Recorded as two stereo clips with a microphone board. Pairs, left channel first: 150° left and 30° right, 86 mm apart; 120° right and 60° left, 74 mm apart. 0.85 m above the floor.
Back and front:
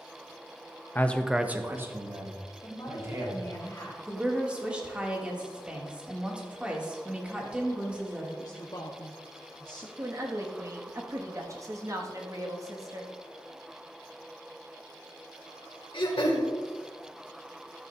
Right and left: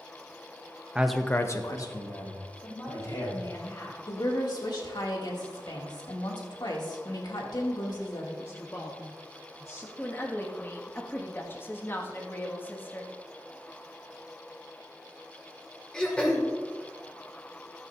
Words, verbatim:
As regards your question, then, In modern day entail. India, the river swished high against its banks, and once or twice, when we caught dim glimpses of Mister Bolton. To an ugly queen, a pretty duchess is not an agreeable sister.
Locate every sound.
0.9 s a man speaking: 115° left, 0.7 m; by 3.6 s 85° right, 4 m
2.6 s a woman speaking: 160° right, 3.5 m
4.1 s a woman speaking: 105° right, 2 m
8.4 s a man speaking: 170° right, 1.0 m
10.0 s a woman speaking: 70° right, 1.4 m
15.9 s throat clearing: 165° left, 1.9 m